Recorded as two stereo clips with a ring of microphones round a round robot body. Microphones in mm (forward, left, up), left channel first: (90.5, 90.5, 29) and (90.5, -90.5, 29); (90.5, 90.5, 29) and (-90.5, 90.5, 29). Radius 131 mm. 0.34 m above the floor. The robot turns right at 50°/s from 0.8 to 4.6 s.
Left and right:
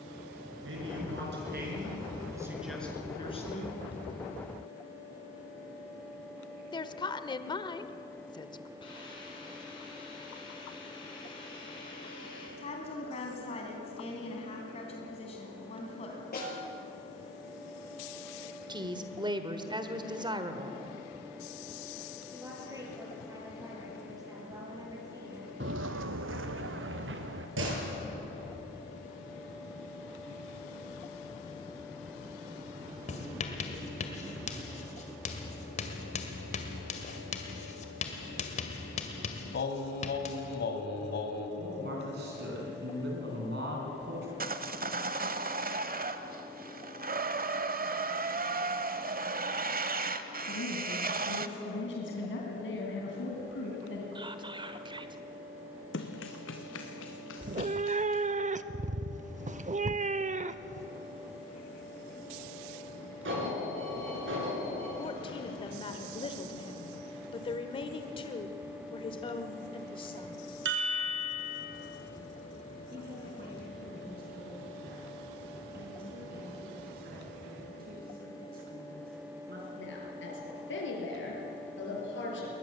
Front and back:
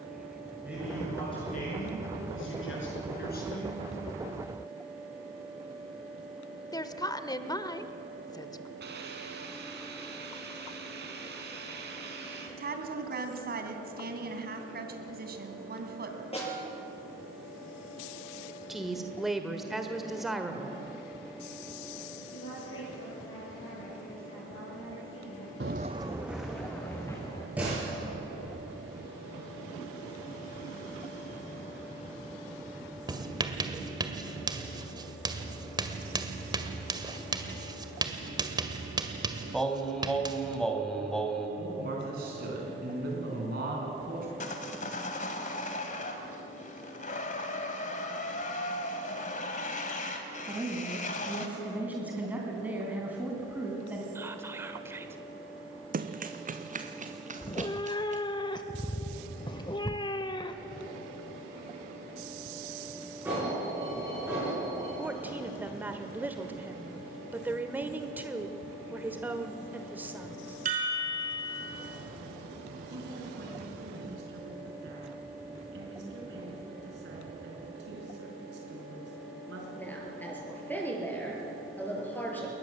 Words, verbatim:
Maybe you want to game, suggested fiercely. There's cotton in mine, said Squeak. Tad was on the ground beside it, standing in a half-crouching position, one foot. Tease labors as was desirable. Boom, boom, boom, boom. Martha stood in the middle of a mob of poultry. Anyway, the observations conducted there had afforded proof that it was Fourteen of them mattered little to him, but the remaining two were his own and his son's. Now, as for Benny there, a little harsher.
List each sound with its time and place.
0.6 s a man speaking: 95° right, 6 m; by 3.8 s 50° left, 6 m
6.7 s a woman speaking: 50° left, 1.1 m
8.8 s a hiss: 160° left, 3.5 m
12.6 s a woman speaking: 155° left, 3 m
16.3 s a snare drum: 55° left, 8 m
18.7 s a woman speaking: 95° right, 1.4 m
22.3 s a woman speaking: 20° right, 8 m
25.6 s footsteps: 135° right, 0.7 m; by 27.5 s 80° right, 2.5 m
27.6 s a door slam: 95° right, 7 m
33.1 s writing: 125° left, 2.0 m
39.5 s singing: 85° left, 3 m
41.6 s a man speaking: 130° right, 4.5 m
44.4 s sawing: 55° right, 1.0 m
50.5 s a woman speaking: 100° left, 3 m
54.1 s whispering: 115° right, 1.1 m
55.9 s running footsteps: 140° left, 1.3 m; by 58.4 s 130° left, 4 m
57.4 s a cat meowing: 60° right, 0.6 m
63.2 s an alarm: 100° right, 8 m
65.0 s a woman speaking: 110° left, 1.2 m
70.7 s a chime: 120° right, 3.5 m
72.9 s a woman speaking: 140° right, 4.5 m
79.8 s a woman speaking: 80° left, 7 m